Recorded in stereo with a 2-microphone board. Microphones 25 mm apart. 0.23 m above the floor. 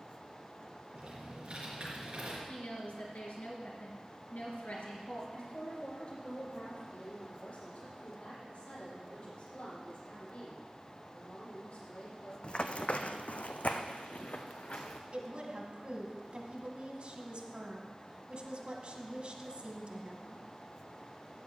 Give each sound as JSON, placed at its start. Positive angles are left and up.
{"t": 0.9, "sound": "typing on a keyboard", "side_deg": -45, "distance_m": 4.0}
{"t": 2.5, "sound": "a woman speaking", "side_deg": 70, "distance_m": 3.0}
{"t": 5.3, "sound": "a woman speaking", "side_deg": 50, "distance_m": 5.0}
{"t": 6.9, "sound": "a woman speaking", "side_deg": 55, "distance_m": 6.0}
{"t": 12.4, "sound": "running footsteps", "side_deg": 45, "distance_m": 0.7}
{"t": 15.1, "sound": "a woman speaking", "side_deg": -45, "distance_m": 1.8}